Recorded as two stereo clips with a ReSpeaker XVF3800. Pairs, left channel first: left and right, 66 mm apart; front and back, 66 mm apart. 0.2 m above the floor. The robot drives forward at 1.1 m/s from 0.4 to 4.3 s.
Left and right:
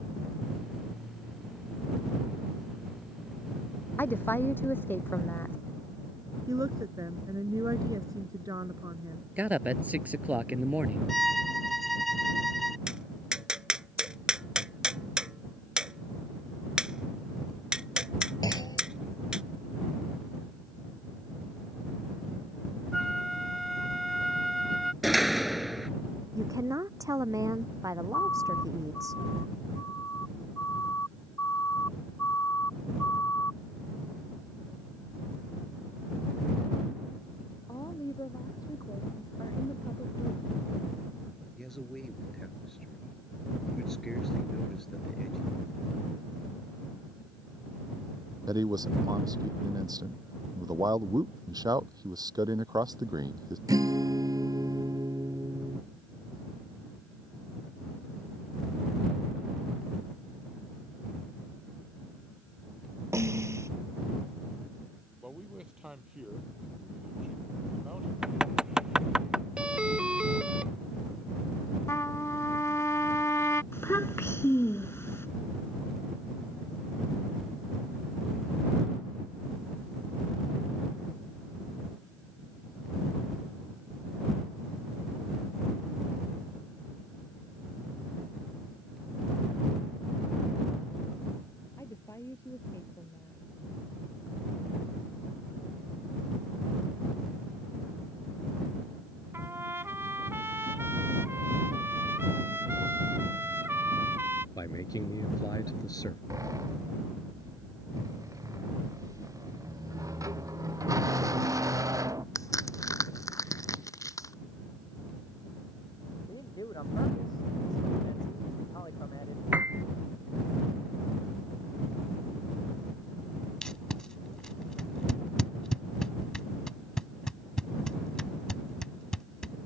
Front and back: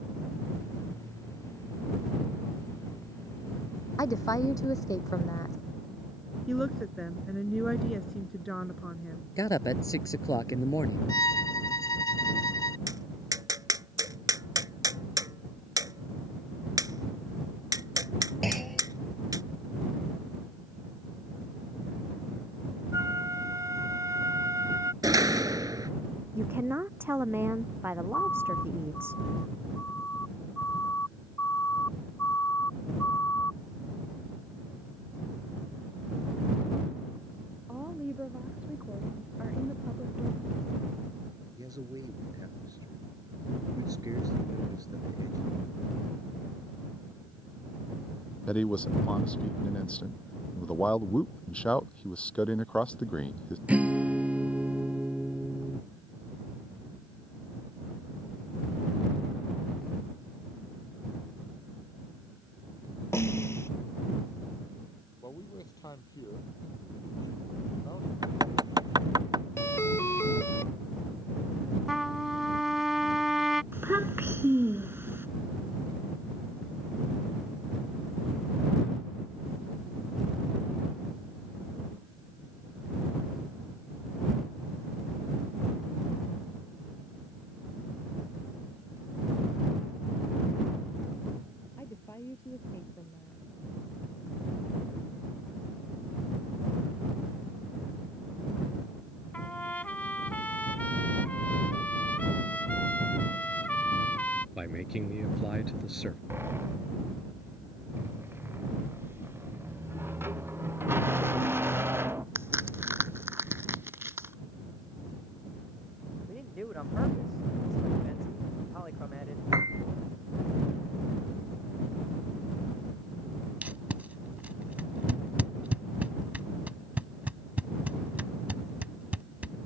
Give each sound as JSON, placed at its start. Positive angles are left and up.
{"t": 4.0, "sound": "a woman speaking", "azimuth_deg": 30}
{"t": 6.5, "sound": "a woman speaking", "azimuth_deg": -90}
{"t": 9.4, "sound": "a man speaking", "azimuth_deg": -25}
{"t": 11.1, "sound": "a violin", "azimuth_deg": 0}
{"t": 12.9, "sound": "tapping", "azimuth_deg": -170}
{"t": 18.4, "sound": "a clunk", "azimuth_deg": 90}
{"t": 22.9, "sound": "a flute", "azimuth_deg": 180}
{"t": 25.0, "sound": "a door slam", "azimuth_deg": 180}
{"t": 26.4, "sound": "a woman speaking", "azimuth_deg": -125}
{"t": 28.1, "sound": "a siren", "azimuth_deg": 55}
{"t": 37.7, "sound": "a woman speaking", "azimuth_deg": 105}
{"t": 41.6, "sound": "a man speaking", "azimuth_deg": 175}
{"t": 48.5, "sound": "a man speaking", "azimuth_deg": -75}
{"t": 53.7, "sound": "a guitar", "azimuth_deg": -110}
{"t": 63.1, "sound": "a snare drum", "azimuth_deg": -45}
{"t": 65.2, "sound": "a man speaking", "azimuth_deg": -10}
{"t": 68.2, "sound": "hammering", "azimuth_deg": -170}
{"t": 69.6, "sound": "a doorbell", "azimuth_deg": -25}
{"t": 71.9, "sound": "a trumpet", "azimuth_deg": 95}
{"t": 73.7, "sound": "a child speaking", "azimuth_deg": 135}
{"t": 91.8, "sound": "a woman speaking", "azimuth_deg": 45}
{"t": 99.3, "sound": "a trumpet", "azimuth_deg": -55}
{"t": 104.5, "sound": "a man speaking", "azimuth_deg": 95}
{"t": 106.3, "sound": "a sliding door", "azimuth_deg": -125}
{"t": 112.3, "sound": "a crack", "azimuth_deg": 125}
{"t": 116.3, "sound": "a man speaking", "azimuth_deg": 90}
{"t": 119.5, "sound": "a piano", "azimuth_deg": -155}
{"t": 123.6, "sound": "tape being pulled", "azimuth_deg": 155}